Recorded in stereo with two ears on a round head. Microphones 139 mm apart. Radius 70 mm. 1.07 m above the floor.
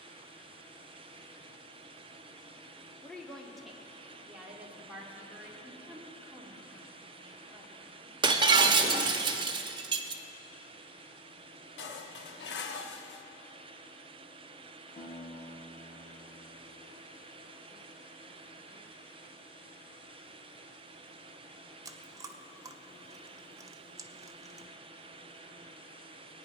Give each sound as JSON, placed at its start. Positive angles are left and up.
{"t": 3.0, "sound": "a woman speaking", "side_deg": 10, "distance_m": 1.9}
{"t": 5.6, "sound": "a woman speaking", "side_deg": -15, "distance_m": 2.5}
{"t": 8.2, "sound": "breaking glass", "side_deg": -30, "distance_m": 0.7}
{"t": 11.8, "sound": "dishes clattering", "side_deg": 80, "distance_m": 1.2}
{"t": 15.0, "sound": "a guitar", "side_deg": 25, "distance_m": 4.5}
{"t": 21.9, "sound": "chewing", "side_deg": -20, "distance_m": 0.7}